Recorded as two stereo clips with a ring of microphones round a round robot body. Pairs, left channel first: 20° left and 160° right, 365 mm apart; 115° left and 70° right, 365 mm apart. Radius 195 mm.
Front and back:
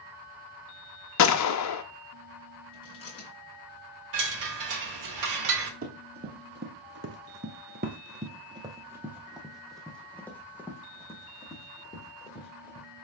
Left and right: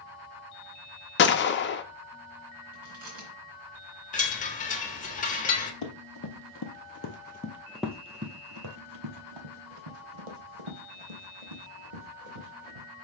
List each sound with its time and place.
1.2 s a gunshot: 55° left, 0.8 m
2.7 s chewing: 55° right, 4 m
4.1 s a chime: straight behind, 1.9 m
5.8 s running footsteps: 140° left, 1.5 m; by 12.9 s 60° right, 3 m